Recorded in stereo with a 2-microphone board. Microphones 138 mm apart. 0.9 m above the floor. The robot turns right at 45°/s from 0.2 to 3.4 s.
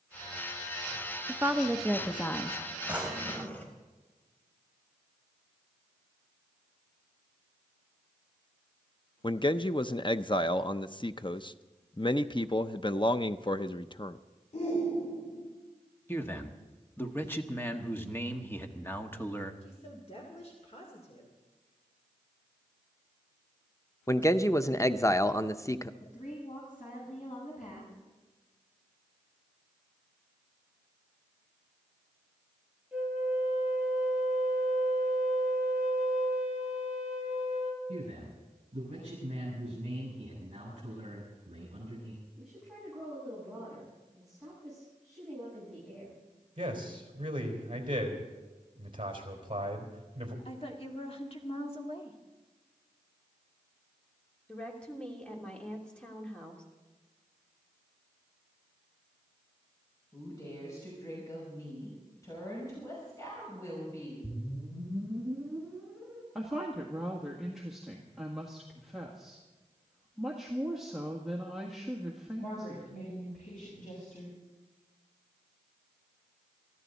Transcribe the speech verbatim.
Her father lifted up his eyes. When Genji was in exile on the seacoast, many people had been longing for his return. Here then, the wretched man whose name he had now to learn. She's so devilish positive. When Genji was in exile on the seacoast. The three walked silently along the path. Here then, the wretched man whose name he had now to learn lay underneath. We should try to grow a little broader and stop this shooting up into the air. Yes, really, I did, Natasha replied. In a I thought you were a hundred miles away. Direct to me at my aunt's townhouse. Who dares to drink of me, turn to a scab will be. I find it rather interesting, I must confess. Much more so than I should have fancied. Margaret made an impatient gesture.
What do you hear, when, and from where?
1.3 s a woman speaking: 25° right, 0.8 m; by 2.6 s 35° left, 0.8 m
2.9 s a drawer: 10° right (ahead or behind), 2.5 m; by 3.7 s 10° left (ahead or behind), 2.5 m
9.2 s a man speaking: 35° left (ahead or behind), 0.5 m
14.5 s a shout: 60° left (ahead or behind), 3 m
16.1 s a man speaking: 15° left (ahead or behind), 1.4 m
19.6 s a woman speaking: 50° left (ahead or behind), 2.5 m
24.1 s a man speaking: 20° left (ahead or behind), 0.6 m
26.0 s a woman speaking: 75° left (ahead or behind), 8 m
32.9 s a flute: 10° right (ahead or behind), 4 m
37.9 s a man speaking: 45° right (ahead or behind), 7.5 m
42.4 s a woman speaking: centre (ahead or behind), 9 m
46.6 s a man speaking: 40° right (ahead or behind), 4 m
50.5 s a woman speaking: 45° left (ahead or behind), 2.5 m
54.5 s a woman speaking: 5° left (ahead or behind), 3 m
60.1 s a woman speaking: 20° left (ahead or behind), 6 m
64.2 s a whoosh: 5° right (ahead or behind), 2.5 m
66.3 s a woman speaking: 5° right (ahead or behind), 1.8 m
72.4 s a woman speaking: 85° left, 7 m